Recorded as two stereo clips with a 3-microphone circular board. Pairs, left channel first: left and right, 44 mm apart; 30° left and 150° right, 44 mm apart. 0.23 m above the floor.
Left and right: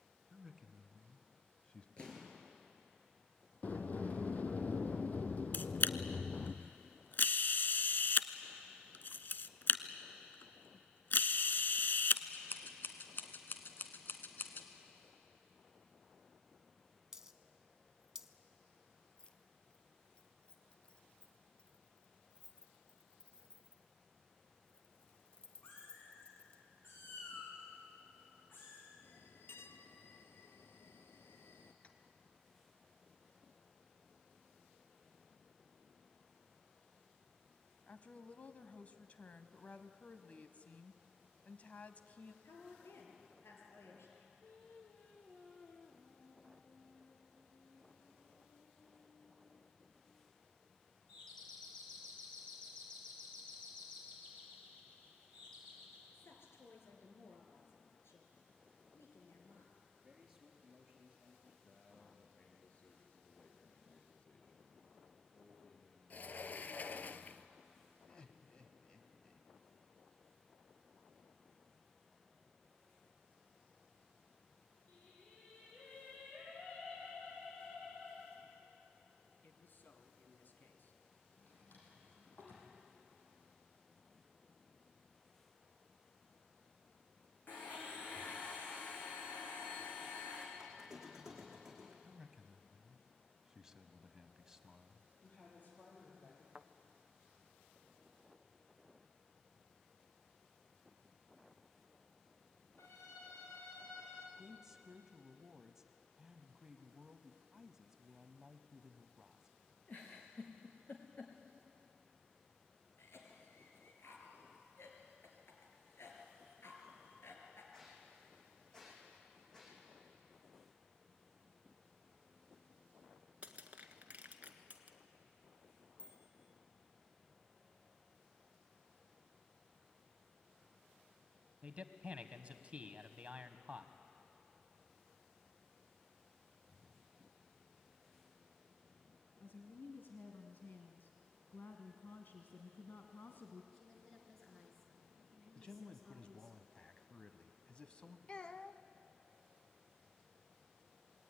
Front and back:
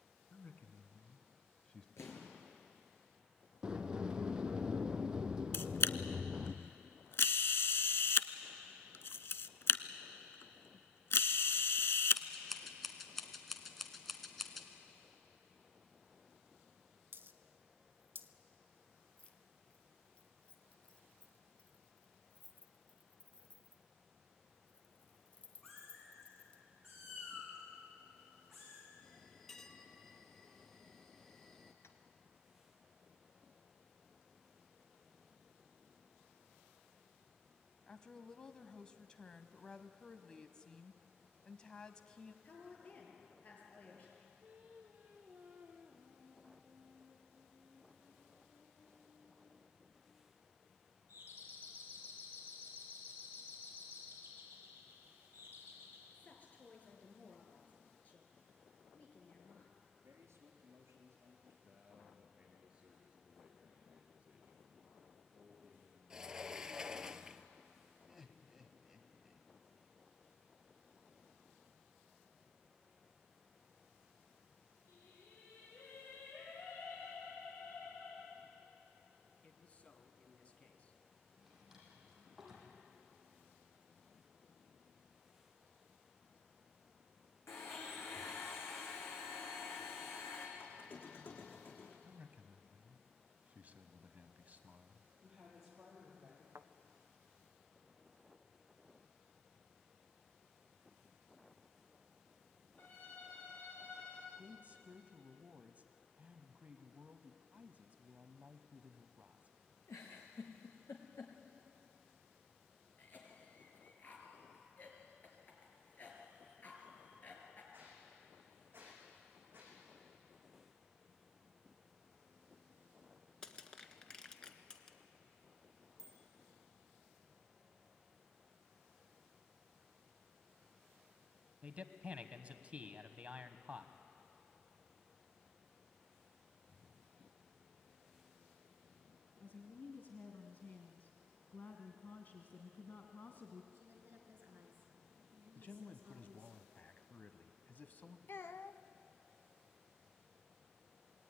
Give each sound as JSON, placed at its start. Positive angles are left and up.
{"t": 0.3, "sound": "a man speaking", "azimuth_deg": -15, "distance_m": 2.0}
{"t": 2.0, "sound": "an explosion", "azimuth_deg": 25, "distance_m": 4.5}
{"t": 3.6, "sound": "a sliding door", "azimuth_deg": 140, "distance_m": 1.3}
{"t": 5.5, "sound": "a camera shutter", "azimuth_deg": 55, "distance_m": 0.7}
{"t": 12.2, "sound": "scissors", "azimuth_deg": 115, "distance_m": 2.0}
{"t": 17.1, "sound": "a dropped coin", "azimuth_deg": -165, "distance_m": 1.0}
{"t": 19.2, "sound": "keys jangling", "azimuth_deg": 60, "distance_m": 1.1}
{"t": 25.6, "sound": "a cat meowing", "azimuth_deg": 115, "distance_m": 6.0}
{"t": 29.0, "sound": "a bell", "azimuth_deg": 110, "distance_m": 1.3}
{"t": 31.8, "sound": "tapping", "azimuth_deg": 30, "distance_m": 1.6}
{"t": 37.9, "sound": "a woman speaking", "azimuth_deg": 90, "distance_m": 1.3}
{"t": 42.4, "sound": "a woman speaking", "azimuth_deg": 85, "distance_m": 5.0}
{"t": 44.4, "sound": "singing", "azimuth_deg": 145, "distance_m": 4.0}
{"t": 51.1, "sound": "a doorbell", "azimuth_deg": 160, "distance_m": 6.5}
{"t": 56.1, "sound": "a woman speaking", "azimuth_deg": 85, "distance_m": 5.0}
{"t": 60.0, "sound": "a man speaking", "azimuth_deg": -175, "distance_m": 4.0}
{"t": 61.6, "sound": "a man speaking", "azimuth_deg": 145, "distance_m": 3.5}
{"t": 66.1, "sound": "a sliding door", "azimuth_deg": 135, "distance_m": 0.7}
{"t": 68.1, "sound": "laughter", "azimuth_deg": 130, "distance_m": 1.7}
{"t": 74.9, "sound": "singing", "azimuth_deg": 30, "distance_m": 7.5}
{"t": 79.4, "sound": "a man speaking", "azimuth_deg": 85, "distance_m": 2.0}
{"t": 81.4, "sound": "a drawer", "azimuth_deg": 125, "distance_m": 6.5}
{"t": 87.5, "sound": "a blender", "azimuth_deg": 40, "distance_m": 6.0}
{"t": 90.6, "sound": "a squeak", "azimuth_deg": -10, "distance_m": 5.0}
{"t": 92.0, "sound": "a man speaking", "azimuth_deg": -160, "distance_m": 1.2}
{"t": 95.2, "sound": "a woman speaking", "azimuth_deg": 135, "distance_m": 7.5}
{"t": 96.5, "sound": "a thud", "azimuth_deg": -165, "distance_m": 1.5}
{"t": 102.8, "sound": "a violin", "azimuth_deg": 80, "distance_m": 5.0}
{"t": 104.4, "sound": "a woman speaking", "azimuth_deg": -160, "distance_m": 1.1}
{"t": 109.9, "sound": "a giggle", "azimuth_deg": 30, "distance_m": 3.5}
{"t": 113.0, "sound": "a cough", "azimuth_deg": 80, "distance_m": 5.0}
{"t": 117.7, "sound": "a whoosh", "azimuth_deg": 165, "distance_m": 8.0}
{"t": 123.4, "sound": "crushing", "azimuth_deg": -40, "distance_m": 1.5}
{"t": 126.0, "sound": "a bicycle bell", "azimuth_deg": 130, "distance_m": 7.5}
{"t": 131.6, "sound": "a man speaking", "azimuth_deg": -120, "distance_m": 1.3}
{"t": 136.7, "sound": "breathing", "azimuth_deg": -20, "distance_m": 6.0}
{"t": 139.4, "sound": "a woman speaking", "azimuth_deg": 70, "distance_m": 1.8}
{"t": 143.7, "sound": "a woman speaking", "azimuth_deg": 170, "distance_m": 4.0}
{"t": 145.6, "sound": "a man speaking", "azimuth_deg": 40, "distance_m": 1.5}
{"t": 148.3, "sound": "a child speaking", "azimuth_deg": 30, "distance_m": 1.0}